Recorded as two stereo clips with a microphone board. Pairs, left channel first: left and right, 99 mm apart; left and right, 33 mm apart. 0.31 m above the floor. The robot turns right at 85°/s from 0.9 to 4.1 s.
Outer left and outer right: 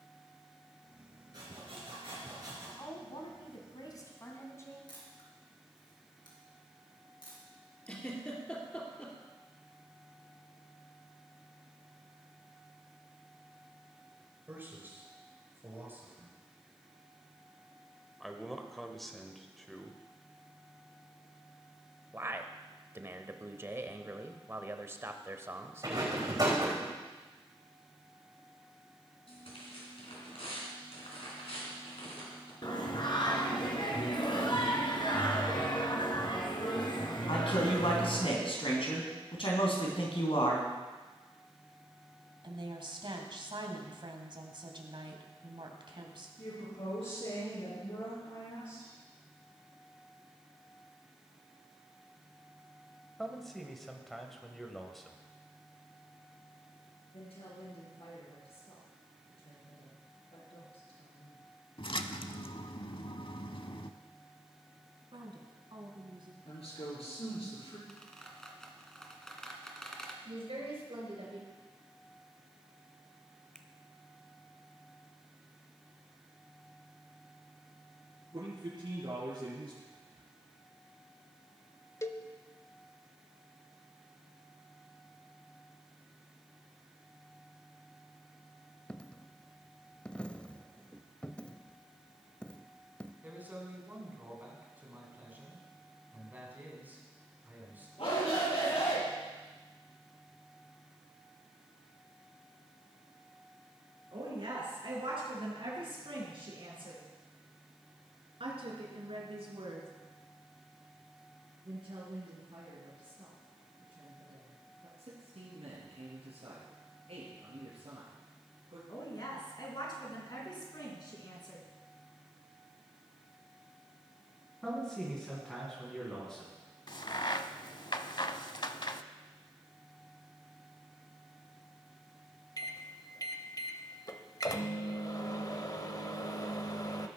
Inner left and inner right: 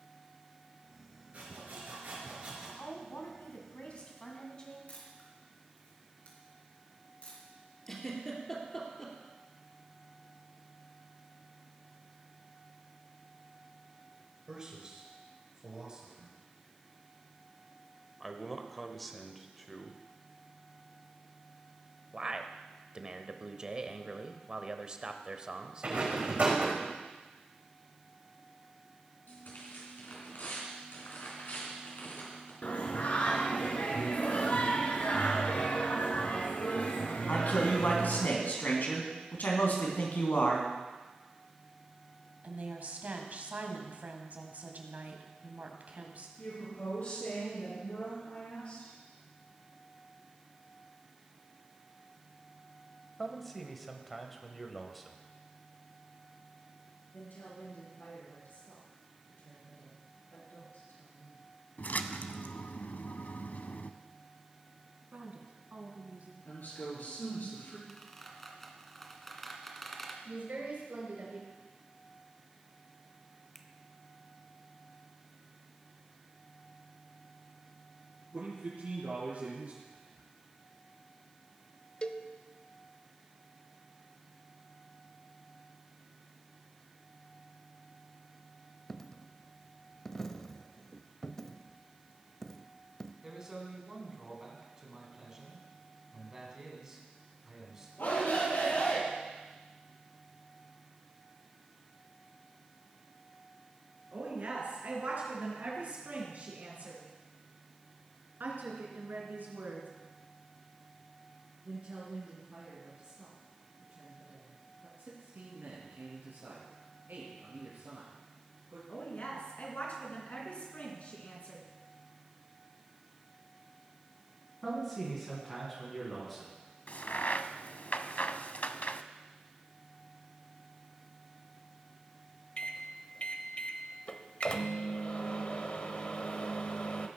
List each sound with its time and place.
1.3 s sawing: 135° right, 4.5 m; by 2.7 s 20° right, 4.5 m
2.8 s a woman speaking: 35° left, 2.5 m; by 4.8 s 150° left, 2.5 m
4.9 s a camera shutter: 50° left (ahead or behind), 4 m
7.9 s a giggle: 15° left (ahead or behind), 2.5 m
14.5 s a man speaking: 20° right (ahead or behind), 4.5 m
18.2 s a man speaking: centre (ahead or behind), 1.1 m
22.1 s a man speaking: 25° right (ahead or behind), 0.9 m
25.8 s a rattle: 40° right (ahead or behind), 5.5 m
29.3 s tearing paper: 70° left (ahead or behind), 4 m
32.6 s singing: 50° left (ahead or behind), 2 m
37.3 s a man speaking: 65° left (ahead or behind), 3.5 m
42.4 s a woman speaking: 55° right (ahead or behind), 1.9 m
46.4 s a woman speaking: 70° left (ahead or behind), 5.5 m
53.2 s a man speaking: centre (ahead or behind), 1.5 m
57.1 s a woman speaking: 75° left (ahead or behind), 5.5 m
61.8 s a splash: 60° left (ahead or behind), 0.7 m
65.1 s a woman speaking: 55° right (ahead or behind), 2.5 m
66.5 s a woman speaking: 75° left (ahead or behind), 7 m
67.9 s a squeak: 5° left (ahead or behind), 1.7 m
70.2 s a woman speaking: 70° right (ahead or behind), 5 m
73.5 s a finger snap: 10° left (ahead or behind), 0.8 m
78.3 s a man speaking: 45° right (ahead or behind), 5 m
79.9 s whispering: 55° right (ahead or behind), 1.6 m
82.0 s a cowbell: 30° left (ahead or behind), 0.6 m
88.9 s a dropped coin: 10° left (ahead or behind), 0.5 m
93.2 s a man speaking: 20° right (ahead or behind), 3 m
98.0 s a shout: 70° left (ahead or behind), 6.5 m
104.1 s a woman speaking: 60° right (ahead or behind), 5 m
108.4 s a woman speaking: 70° right (ahead or behind), 3 m
111.6 s a woman speaking: 55° right (ahead or behind), 4 m
115.0 s a man speaking: 80° right, 5 m
118.9 s a woman speaking: 45° left (ahead or behind), 4 m
124.6 s a man speaking: 5° left (ahead or behind), 3 m
126.9 s a crack: 50° left (ahead or behind), 0.5 m
132.6 s a microwave: 40° left (ahead or behind), 0.8 m